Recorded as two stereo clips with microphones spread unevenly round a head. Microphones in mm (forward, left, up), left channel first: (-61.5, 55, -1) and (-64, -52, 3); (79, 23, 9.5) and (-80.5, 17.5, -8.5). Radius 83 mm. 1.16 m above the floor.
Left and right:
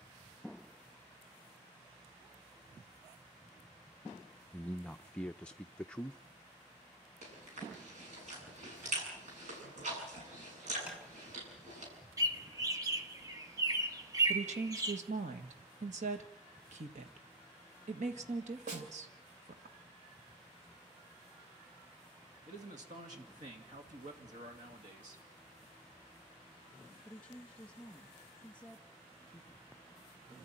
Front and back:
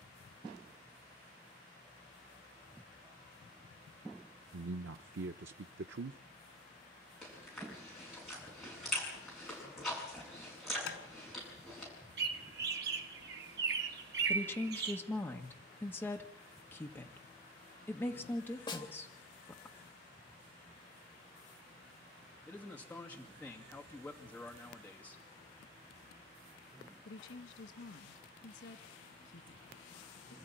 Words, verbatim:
Me not fear to speak the truth. But he changed his mind and said, keep it. It makes no difference. It isn't astonishing to think how few weapons there are nowadays. But he changed his mind and said, keep it.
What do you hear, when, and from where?
4.5 s a man speaking: 170° left, 0.5 m
7.2 s chewing: 85° right, 7.5 m
10.9 s tapping: 10° right, 2.5 m
12.2 s a bird: 150° right, 1.6 m
14.3 s a woman speaking: 80° right, 1.6 m
18.7 s a snare drum: 60° right, 3 m
22.5 s a man speaking: 80° right, 2.5 m
27.1 s a woman speaking: 5° left, 1.8 m